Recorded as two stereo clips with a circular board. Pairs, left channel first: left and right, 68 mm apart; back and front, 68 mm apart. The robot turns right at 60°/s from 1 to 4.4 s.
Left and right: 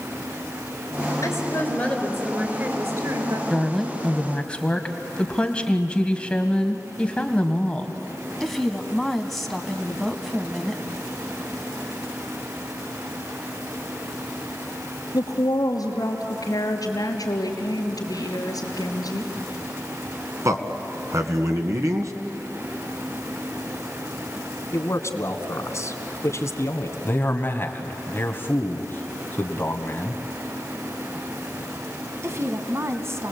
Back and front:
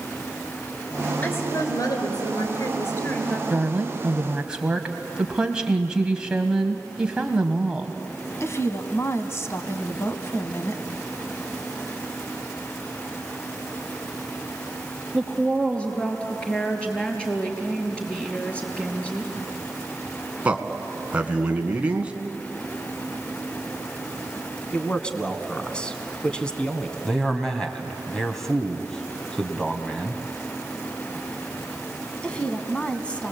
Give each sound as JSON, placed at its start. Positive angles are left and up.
{"t": 1.2, "sound": "a woman speaking", "azimuth_deg": 120, "distance_m": 4.0}
{"t": 3.5, "sound": "a woman speaking", "azimuth_deg": 0, "distance_m": 1.4}
{"t": 8.4, "sound": "a woman speaking", "azimuth_deg": 180, "distance_m": 1.6}
{"t": 15.1, "sound": "a woman speaking", "azimuth_deg": 105, "distance_m": 3.5}
{"t": 20.4, "sound": "a man speaking", "azimuth_deg": -65, "distance_m": 2.0}
{"t": 24.7, "sound": "a man speaking", "azimuth_deg": 110, "distance_m": 1.6}
{"t": 27.1, "sound": "a man speaking", "azimuth_deg": 105, "distance_m": 1.4}
{"t": 32.2, "sound": "a woman speaking", "azimuth_deg": -110, "distance_m": 1.7}